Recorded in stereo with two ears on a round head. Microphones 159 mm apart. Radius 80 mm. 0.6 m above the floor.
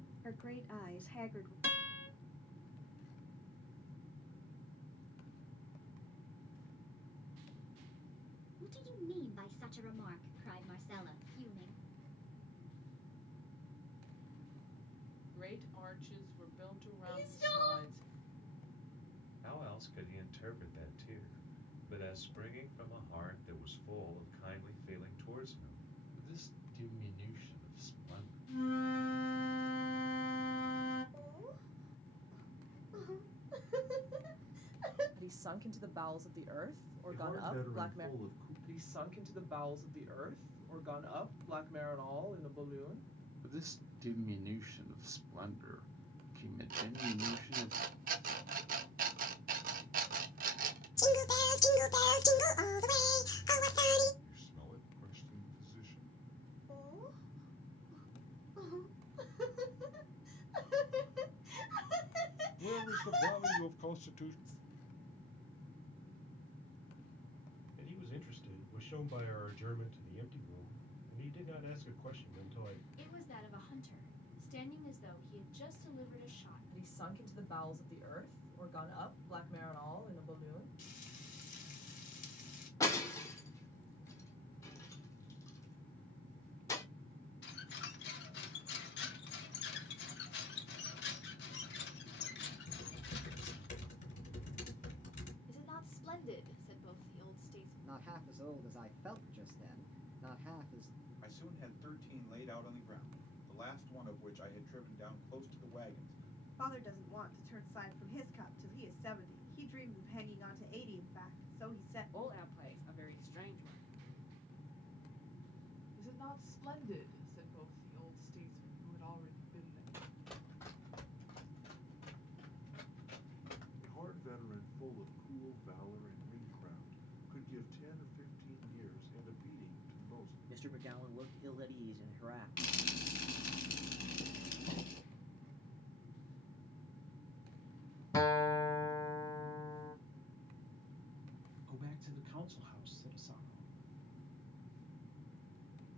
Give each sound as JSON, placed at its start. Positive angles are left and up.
{"t": 0.2, "sound": "a woman speaking", "side_deg": 10, "distance_m": 0.9}
{"t": 1.6, "sound": "a guitar", "side_deg": -15, "distance_m": 1.4}
{"t": 8.6, "sound": "a woman speaking", "side_deg": 5, "distance_m": 2.5}
{"t": 15.3, "sound": "a woman speaking", "side_deg": 5, "distance_m": 1.6}
{"t": 17.1, "sound": "crying", "side_deg": 55, "distance_m": 0.9}
{"t": 19.4, "sound": "a man speaking", "side_deg": 50, "distance_m": 2.5}
{"t": 26.2, "sound": "a man speaking", "side_deg": 45, "distance_m": 3.0}
{"t": 28.5, "sound": "a flute", "side_deg": 55, "distance_m": 2.0}
{"t": 31.1, "sound": "laughter", "side_deg": -5, "distance_m": 1.0}
{"t": 35.2, "sound": "a woman speaking", "side_deg": -20, "distance_m": 0.6}
{"t": 37.1, "sound": "a man speaking", "side_deg": 30, "distance_m": 2.0}
{"t": 38.6, "sound": "a woman speaking", "side_deg": -5, "distance_m": 1.5}
{"t": 43.4, "sound": "a man speaking", "side_deg": -15, "distance_m": 0.8}
{"t": 46.7, "sound": "an alarm clock", "side_deg": -50, "distance_m": 0.6}
{"t": 51.0, "sound": "singing", "side_deg": 20, "distance_m": 0.5}
{"t": 54.2, "sound": "a man speaking", "side_deg": 25, "distance_m": 2.5}
{"t": 56.7, "sound": "laughter", "side_deg": 0, "distance_m": 1.8}
{"t": 62.6, "sound": "a man speaking", "side_deg": 40, "distance_m": 0.7}
{"t": 64.5, "sound": "a whoosh", "side_deg": 45, "distance_m": 1.9}
{"t": 67.8, "sound": "a man speaking", "side_deg": 30, "distance_m": 1.8}
{"t": 73.0, "sound": "a woman speaking", "side_deg": 45, "distance_m": 1.6}
{"t": 76.7, "sound": "a woman speaking", "side_deg": 20, "distance_m": 2.0}
{"t": 80.8, "sound": "frying", "side_deg": 45, "distance_m": 1.5}
{"t": 82.8, "sound": "breaking glass", "side_deg": 15, "distance_m": 1.3}
{"t": 87.4, "sound": "a squeak", "side_deg": 65, "distance_m": 1.0}
{"t": 92.7, "sound": "typing on a keyboard", "side_deg": 45, "distance_m": 3.0}
{"t": 95.5, "sound": "a woman speaking", "side_deg": 30, "distance_m": 1.5}
{"t": 97.8, "sound": "a man speaking", "side_deg": -10, "distance_m": 0.6}
{"t": 101.2, "sound": "a man speaking", "side_deg": 20, "distance_m": 2.5}
{"t": 106.6, "sound": "a woman speaking", "side_deg": 15, "distance_m": 1.5}
{"t": 112.1, "sound": "a woman speaking", "side_deg": 15, "distance_m": 1.1}
{"t": 116.0, "sound": "a woman speaking", "side_deg": 15, "distance_m": 1.5}
{"t": 119.9, "sound": "running footsteps", "side_deg": -15, "distance_m": 0.7}
{"t": 123.8, "sound": "a man speaking", "side_deg": 15, "distance_m": 1.5}
{"t": 130.5, "sound": "a man speaking", "side_deg": -20, "distance_m": 0.6}
{"t": 132.6, "sound": "frying", "side_deg": 50, "distance_m": 3.0}
{"t": 138.1, "sound": "a guitar", "side_deg": 20, "distance_m": 1.0}
{"t": 141.7, "sound": "a man speaking", "side_deg": -30, "distance_m": 1.4}